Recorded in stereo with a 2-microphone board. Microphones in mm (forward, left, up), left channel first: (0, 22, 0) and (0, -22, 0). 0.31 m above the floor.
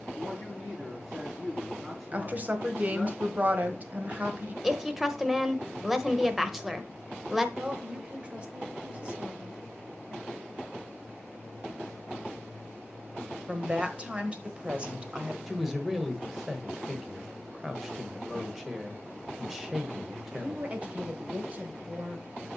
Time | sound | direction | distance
0.1 | a man speaking | centre (ahead or behind) | 5.5 m
2.1 | a woman speaking | 35° right (ahead or behind) | 1.3 m
4.6 | a woman speaking | 10° right (ahead or behind) | 0.9 m
7.6 | a woman speaking | 25° right (ahead or behind) | 0.9 m
13.5 | a woman speaking | 25° right (ahead or behind) | 1.2 m
15.5 | a man speaking | 10° right (ahead or behind) | 1.1 m
20.4 | a woman speaking | 30° right (ahead or behind) | 1.5 m